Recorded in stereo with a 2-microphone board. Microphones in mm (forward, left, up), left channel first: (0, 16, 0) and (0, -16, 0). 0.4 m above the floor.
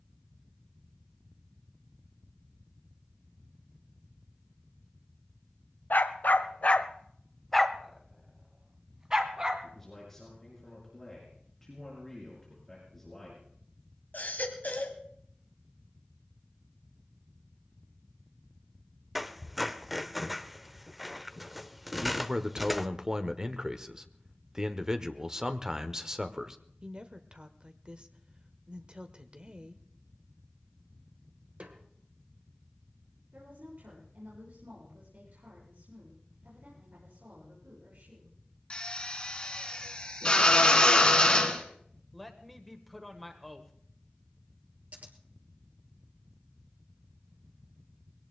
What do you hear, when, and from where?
5.9 s a dog barking: 70° left (ahead or behind), 0.8 m; by 9.6 s 30° right (ahead or behind), 1.8 m
9.6 s a man speaking: 15° left (ahead or behind), 5.5 m
14.1 s a baby crying: 65° left (ahead or behind), 1.6 m
19.1 s a squeak: centre (ahead or behind), 0.6 m
22.0 s a man speaking: 15° right (ahead or behind), 0.9 m
26.8 s a woman speaking: 30° right (ahead or behind), 1.2 m
31.6 s a snare drum: 40° right (ahead or behind), 1.9 m
33.3 s a woman speaking: 70° right (ahead or behind), 8 m
38.7 s a drill: 35° left (ahead or behind), 2 m
42.1 s a man speaking: centre (ahead or behind), 1.6 m
44.9 s scissors: 50° right (ahead or behind), 1.8 m